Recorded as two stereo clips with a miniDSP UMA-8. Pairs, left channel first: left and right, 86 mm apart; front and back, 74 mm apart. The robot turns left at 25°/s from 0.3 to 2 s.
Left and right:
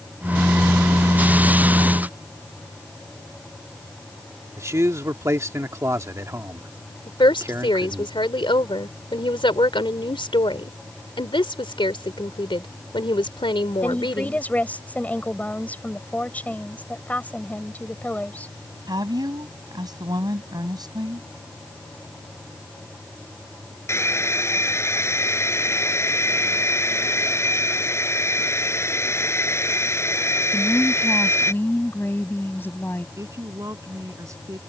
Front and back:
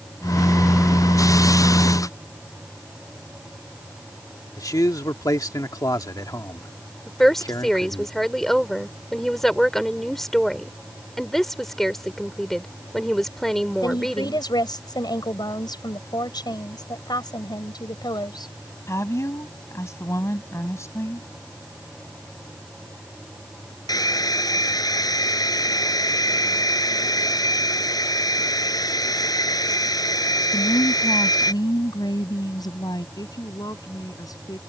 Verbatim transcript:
The shoes were placed in a closet at home. The first Karen series couldn't. was hardly over when he was at work on a new story, and this was scarcely completed when he was planning more then he reading. Freed his wrists and ankle bones from the four chains that fastened him to the pillars. Have you? asked the woman earnestly. The moon cast lean gray beams of light. If you loved me as quick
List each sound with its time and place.
4.6 s a man speaking: 35° right
7.1 s a woman speaking: 85° left
13.8 s a woman speaking: 20° left
18.9 s a woman speaking: 50° right
23.9 s a hair dryer: 30° left
30.5 s a woman speaking: 25° left
33.2 s a woman speaking: 35° right